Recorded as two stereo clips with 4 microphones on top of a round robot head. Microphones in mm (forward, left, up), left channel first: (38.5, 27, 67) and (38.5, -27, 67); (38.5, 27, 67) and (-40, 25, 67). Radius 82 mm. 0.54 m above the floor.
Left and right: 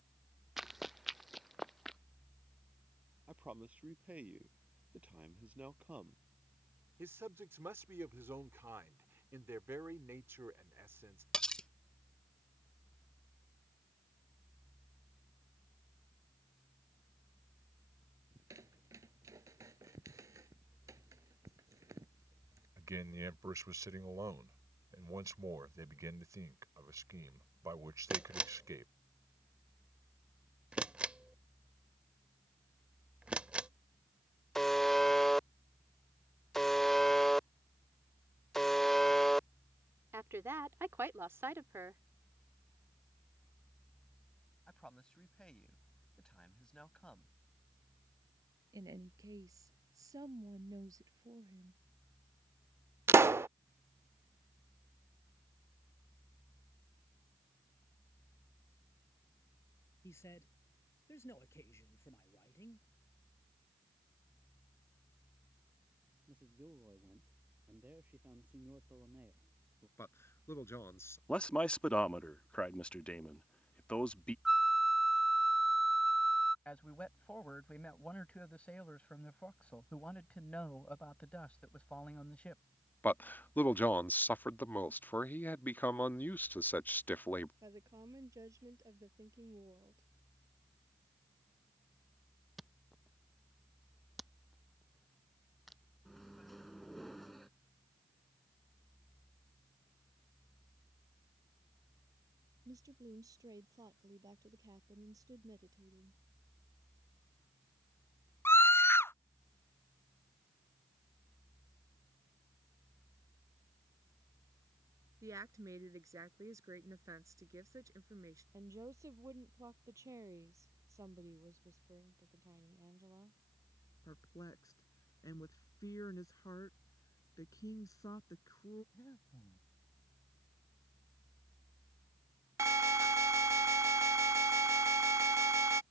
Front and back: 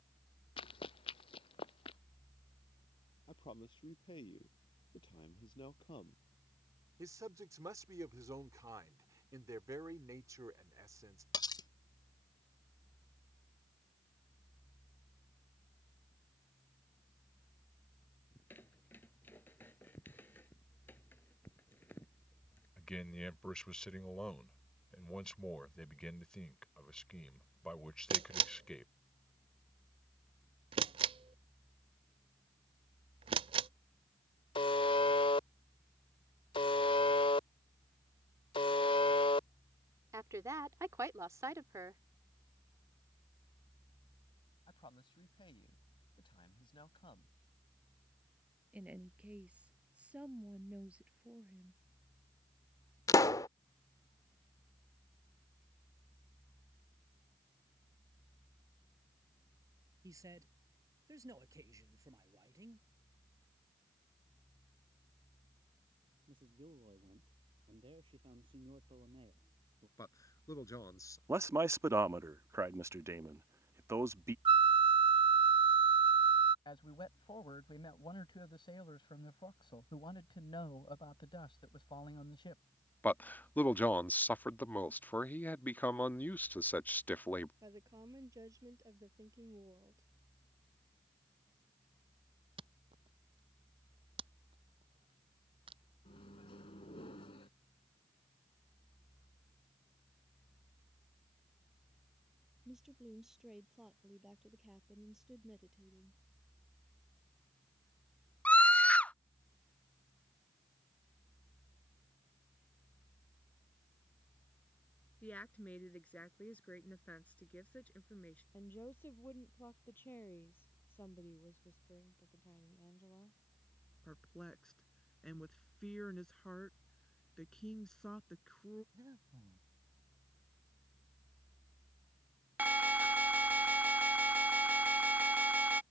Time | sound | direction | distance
0.6 | running footsteps | 5° right | ?
3.3 | a man speaking | 25° right | ?
7.0 | a man speaking | 135° right | ?
11.3 | cutlery clinking | 15° left | ?
18.3 | a squeak | 70° right | ?
22.8 | a man speaking | 80° right | ?
28.1 | a camera shutter | 165° right | ?
34.5 | a buzzer | 5° left | ?
40.1 | a woman speaking | 130° right | ?
44.7 | a man speaking | 15° left | ?
48.7 | a woman speaking | 100° right | ?
53.1 | a pop | 50° right | ?
60.0 | a man speaking | 135° left | ?
66.3 | a man speaking | 160° right | ?
70.0 | a man speaking | 50° left | ?
71.3 | a man speaking | 145° left | ?
74.5 | a flute | straight behind | ?
76.7 | a man speaking | 20° left | ?
83.0 | a man speaking | 60° left | ?
87.6 | a woman speaking | 125° right | ?
92.6 | a camera shutter | straight behind | ?
96.0 | a microwave | straight ahead | ?
102.7 | a woman speaking | 95° right | ?
108.5 | a scream | 70° left | ?
115.2 | a woman speaking | 75° right | ?
118.5 | a woman speaking | 65° right | ?
124.0 | a woman speaking | 85° left | ?
128.9 | breathing | 135° left | ?
132.6 | an alarm | 110° right | ?